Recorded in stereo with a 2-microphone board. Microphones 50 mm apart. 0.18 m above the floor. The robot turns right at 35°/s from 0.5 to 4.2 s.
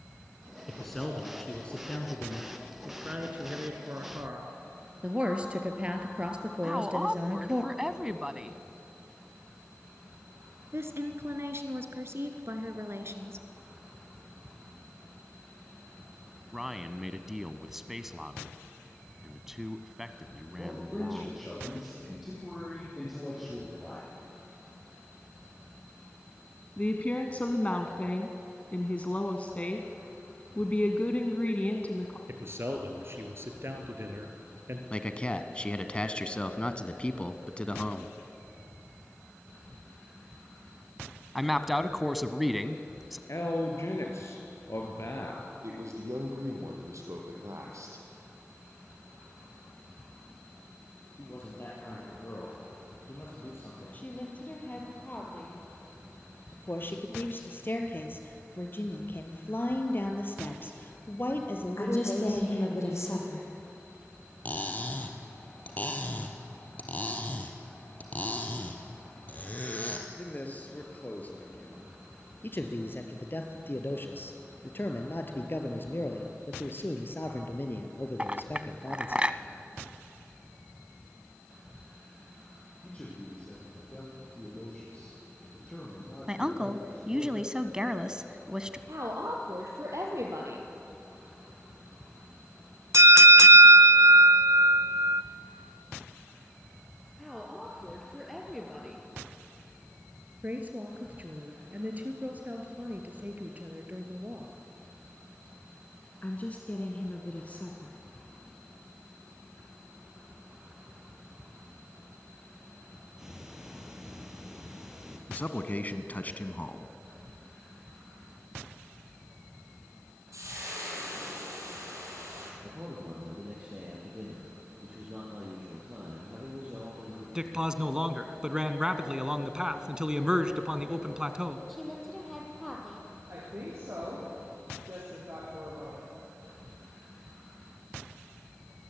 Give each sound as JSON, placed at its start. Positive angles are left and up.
{"t": 0.7, "sound": "a man speaking", "azimuth_deg": -5, "distance_m": 2.0}
{"t": 2.8, "sound": "a man speaking", "azimuth_deg": -170, "distance_m": 2.0}
{"t": 5.0, "sound": "a woman speaking", "side_deg": -25, "distance_m": 3.0}
{"t": 6.6, "sound": "a woman speaking", "side_deg": -15, "distance_m": 1.0}
{"t": 10.7, "sound": "a woman speaking", "side_deg": -55, "distance_m": 2.0}
{"t": 16.5, "sound": "a man speaking", "side_deg": -5, "distance_m": 1.1}
{"t": 20.6, "sound": "a man speaking", "side_deg": -5, "distance_m": 7.5}
{"t": 26.8, "sound": "a woman speaking", "side_deg": 30, "distance_m": 1.5}
{"t": 32.3, "sound": "a man speaking", "side_deg": -55, "distance_m": 3.5}
{"t": 34.9, "sound": "a man speaking", "side_deg": 25, "distance_m": 1.4}
{"t": 41.4, "sound": "a man speaking", "side_deg": 0, "distance_m": 1.1}
{"t": 43.3, "sound": "a man speaking", "side_deg": 65, "distance_m": 4.5}
{"t": 45.6, "sound": "a man speaking", "side_deg": -75, "distance_m": 5.5}
{"t": 51.2, "sound": "a man speaking", "side_deg": 50, "distance_m": 6.0}
{"t": 53.9, "sound": "a woman speaking", "side_deg": 30, "distance_m": 5.5}
{"t": 56.5, "sound": "a woman speaking", "side_deg": 45, "distance_m": 3.5}
{"t": 61.8, "sound": "a woman speaking", "side_deg": 65, "distance_m": 7.0}
{"t": 64.5, "sound": "cutlery clinking", "side_deg": 35, "distance_m": 2.5}
{"t": 70.2, "sound": "a man speaking", "side_deg": 30, "distance_m": 4.5}
{"t": 72.4, "sound": "a man speaking", "side_deg": 45, "distance_m": 3.0}
{"t": 78.2, "sound": "a clink", "side_deg": -25, "distance_m": 0.8}
{"t": 82.8, "sound": "a man speaking", "side_deg": 25, "distance_m": 7.0}
{"t": 86.3, "sound": "a woman speaking", "side_deg": -15, "distance_m": 1.1}
{"t": 88.9, "sound": "a woman speaking", "side_deg": -75, "distance_m": 4.5}
{"t": 92.9, "sound": "a bell", "side_deg": -65, "distance_m": 0.5}
{"t": 97.2, "sound": "a woman speaking", "side_deg": -5, "distance_m": 3.0}
{"t": 100.4, "sound": "a woman speaking", "side_deg": -30, "distance_m": 3.0}
{"t": 106.2, "sound": "a woman speaking", "side_deg": 30, "distance_m": 2.0}
{"t": 113.2, "sound": "ticking", "side_deg": -10, "distance_m": 3.5}
{"t": 115.3, "sound": "a man speaking", "side_deg": 35, "distance_m": 1.6}
{"t": 120.3, "sound": "frying", "side_deg": -80, "distance_m": 4.5}
{"t": 122.6, "sound": "a man speaking", "side_deg": -30, "distance_m": 5.5}
{"t": 127.3, "sound": "a man speaking", "side_deg": -15, "distance_m": 1.6}
{"t": 131.7, "sound": "a woman speaking", "side_deg": 5, "distance_m": 5.0}
{"t": 133.3, "sound": "a woman speaking", "side_deg": -55, "distance_m": 8.5}